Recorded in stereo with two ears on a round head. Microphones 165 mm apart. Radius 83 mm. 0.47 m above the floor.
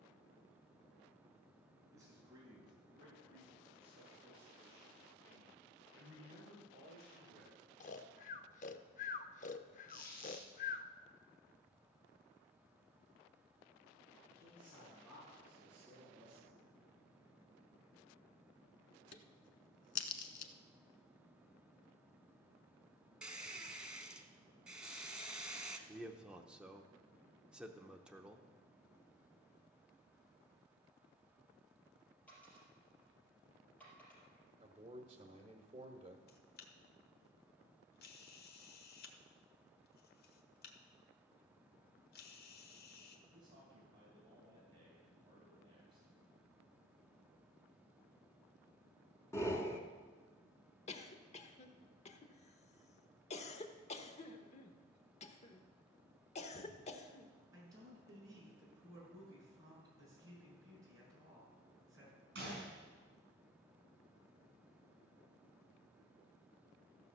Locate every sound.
1.9 s a man speaking: 15° right (ahead or behind), 6 m; by 7.6 s 50° right (ahead or behind), 9.5 m
7.8 s snoring: 45° left (ahead or behind), 0.6 m
9.9 s a squeak: 50° left (ahead or behind), 2 m
14.2 s a man speaking: 10° right (ahead or behind), 5.5 m
19.1 s a crack: 70° left (ahead or behind), 0.9 m
23.2 s a squeak: 5° right (ahead or behind), 0.9 m
25.9 s a man speaking: 5° right (ahead or behind), 0.7 m
32.3 s a dropped coin: 10° left (ahead or behind), 4 m
34.6 s a man speaking: 30° right (ahead or behind), 1.2 m
36.3 s a camera shutter: 55° left (ahead or behind), 1.3 m
43.3 s a man speaking: 25° right (ahead or behind), 2.5 m
49.3 s breathing: 15° left (ahead or behind), 1.1 m
50.9 s a cough: 35° left (ahead or behind), 1.1 m
57.5 s a man speaking: 20° right (ahead or behind), 5 m
62.4 s a gunshot: 60° right (ahead or behind), 5 m